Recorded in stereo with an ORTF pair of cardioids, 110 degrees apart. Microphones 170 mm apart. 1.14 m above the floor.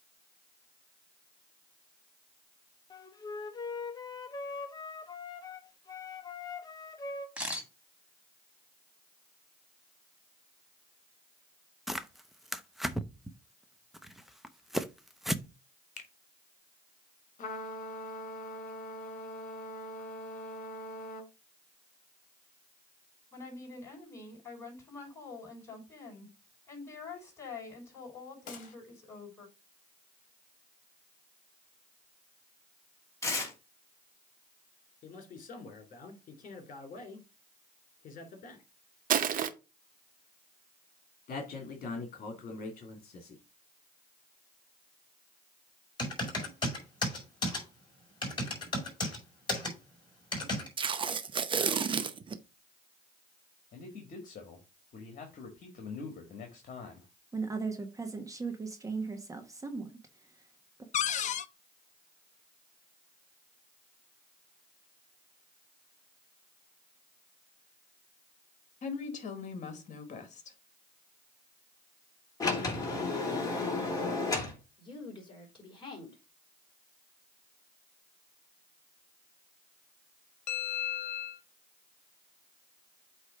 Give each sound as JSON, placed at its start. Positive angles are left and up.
{"t": 2.9, "sound": "a flute", "azimuth_deg": 25, "distance_m": 1.1}
{"t": 7.4, "sound": "a camera shutter", "azimuth_deg": -5, "distance_m": 3.0}
{"t": 11.9, "sound": "tearing paper", "azimuth_deg": 0, "distance_m": 0.7}
{"t": 16.0, "sound": "a finger snap", "azimuth_deg": 45, "distance_m": 1.8}
{"t": 17.4, "sound": "a trumpet", "azimuth_deg": 55, "distance_m": 2.5}
{"t": 23.3, "sound": "a woman speaking", "azimuth_deg": 15, "distance_m": 5.0}
{"t": 28.5, "sound": "a gunshot", "azimuth_deg": 50, "distance_m": 2.0}
{"t": 33.2, "sound": "tearing paper", "azimuth_deg": 20, "distance_m": 3.0}
{"t": 35.0, "sound": "a man speaking", "azimuth_deg": 50, "distance_m": 3.0}
{"t": 39.1, "sound": "crushing", "azimuth_deg": -55, "distance_m": 0.8}
{"t": 41.3, "sound": "a man speaking", "azimuth_deg": 55, "distance_m": 2.5}
{"t": 46.0, "sound": "typing on a keyboard", "azimuth_deg": 25, "distance_m": 5.0}
{"t": 50.8, "sound": "tape being pulled", "azimuth_deg": -30, "distance_m": 0.8}
{"t": 53.7, "sound": "a man speaking", "azimuth_deg": 50, "distance_m": 1.9}
{"t": 57.3, "sound": "a woman speaking", "azimuth_deg": -20, "distance_m": 1.4}
{"t": 60.9, "sound": "a cupboard door", "azimuth_deg": 45, "distance_m": 0.7}
{"t": 68.8, "sound": "a woman speaking", "azimuth_deg": 45, "distance_m": 2.0}
{"t": 72.4, "sound": "a sliding door", "azimuth_deg": 20, "distance_m": 3.5}
{"t": 74.8, "sound": "a woman speaking", "azimuth_deg": 25, "distance_m": 4.0}
{"t": 80.5, "sound": "a bell", "azimuth_deg": 50, "distance_m": 2.0}